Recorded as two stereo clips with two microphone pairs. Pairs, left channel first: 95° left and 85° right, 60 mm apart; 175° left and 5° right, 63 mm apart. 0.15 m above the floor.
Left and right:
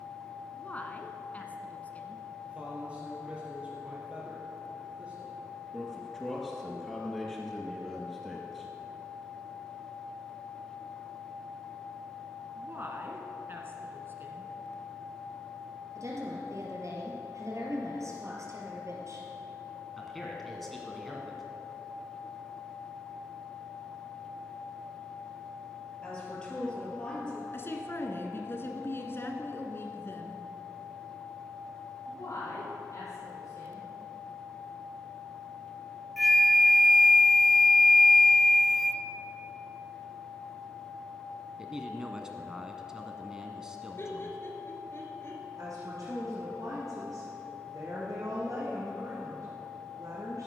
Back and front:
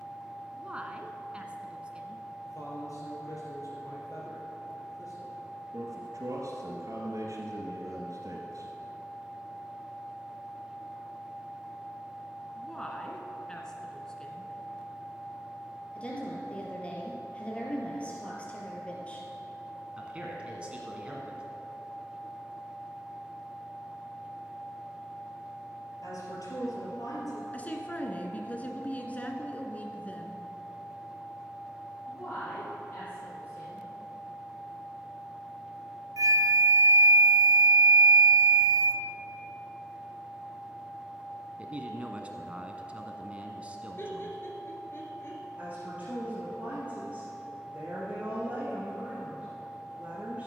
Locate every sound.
0.5 s a woman speaking: 50° left, 1.2 m
2.4 s a man speaking: 155° right, 4.5 m
5.7 s a man speaking: straight ahead, 2 m
12.6 s a woman speaking: 110° right, 1.8 m
15.9 s a woman speaking: 115° right, 3 m
20.0 s a man speaking: 10° left, 1.7 m
26.0 s a woman speaking: 165° left, 4 m
27.5 s a woman speaking: 120° left, 1.6 m
32.1 s a woman speaking: 125° left, 4.5 m
36.2 s a flute: straight ahead, 0.5 m
41.6 s a man speaking: 25° right, 1.1 m
44.0 s laughter: 135° left, 2.5 m
45.6 s a woman speaking: 70° right, 3.5 m